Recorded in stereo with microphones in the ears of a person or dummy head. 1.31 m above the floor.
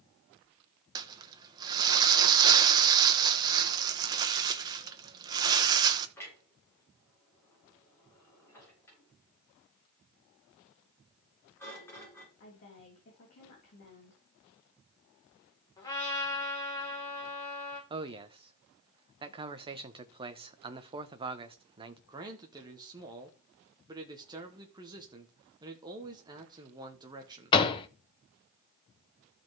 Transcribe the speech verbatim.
I beg, if I cannot command. Oh yes. That conversation took place on the fourth of August, nineteen... Granted it is small, but it is terribly persistent, and it always acts in one direction.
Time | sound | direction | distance
0.9 | crumpling | 10° right (ahead or behind) | 0.8 m
6.2 | a clunk | 5° left (ahead or behind) | 4.5 m
12.4 | a woman speaking | 40° left (ahead or behind) | 3 m
15.8 | a trumpet | 15° left (ahead or behind) | 3 m
17.9 | a man speaking | 30° right (ahead or behind) | 0.9 m
22.1 | a man speaking | 25° right (ahead or behind) | 1.0 m
27.5 | a door slam | 35° left (ahead or behind) | 0.9 m